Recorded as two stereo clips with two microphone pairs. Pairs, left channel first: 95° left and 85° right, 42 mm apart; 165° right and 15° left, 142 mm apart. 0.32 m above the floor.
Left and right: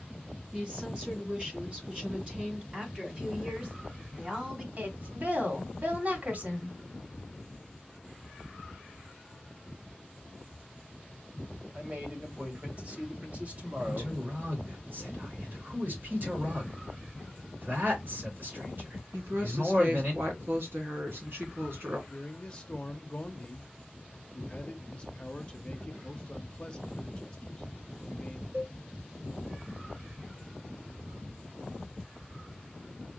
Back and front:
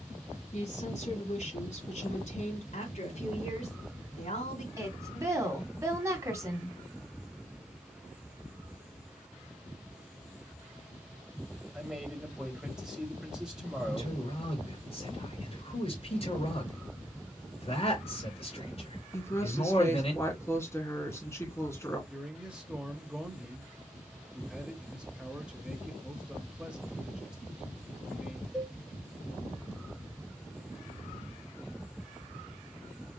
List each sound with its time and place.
0.5 s a woman speaking: 145° right, 2.5 m
2.7 s a woman speaking: 145° right, 2.5 m
4.8 s a woman speaking: 50° right, 2.5 m
11.7 s a man speaking: 65° right, 1.9 m
13.9 s a man speaking: 120° right, 4 m
19.1 s a woman speaking: 95° right, 3 m
22.1 s a man speaking: 90° left, 0.9 m
28.5 s a cowbell: 70° right, 1.3 m